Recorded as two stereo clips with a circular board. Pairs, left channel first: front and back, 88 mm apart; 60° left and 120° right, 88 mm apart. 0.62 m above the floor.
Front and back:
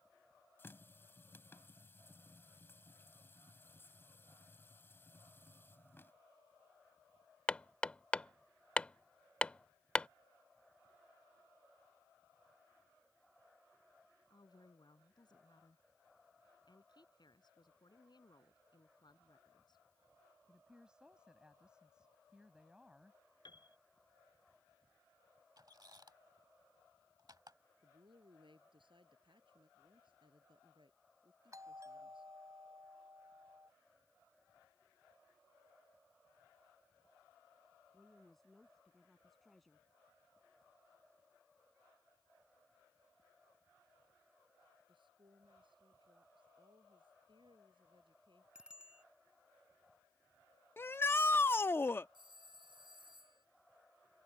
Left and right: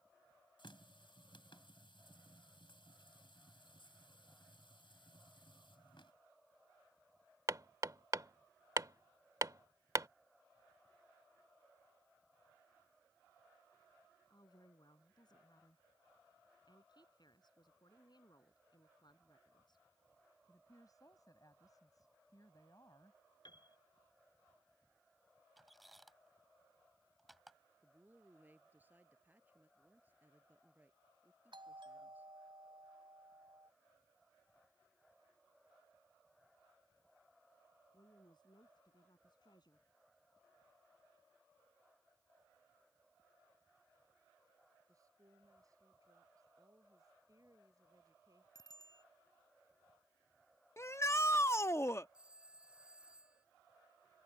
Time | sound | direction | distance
0.6 | a running tap | 65° left | ?
7.5 | hammering | 75° right | ?
14.3 | a woman speaking | 30° left | ?
20.5 | a woman speaking | 100° left | ?
23.4 | a piano | 30° left | ?
25.6 | a squeak | 150° left | ?
27.8 | a woman speaking | 170° left | ?
31.5 | a doorbell | 130° right | ?
37.9 | a woman speaking | 90° left | ?
44.9 | a woman speaking | 165° right | ?
48.5 | a bicycle bell | 100° left | ?
50.8 | a shout | 40° left | ?
52.1 | a phone ringing | 160° left | ?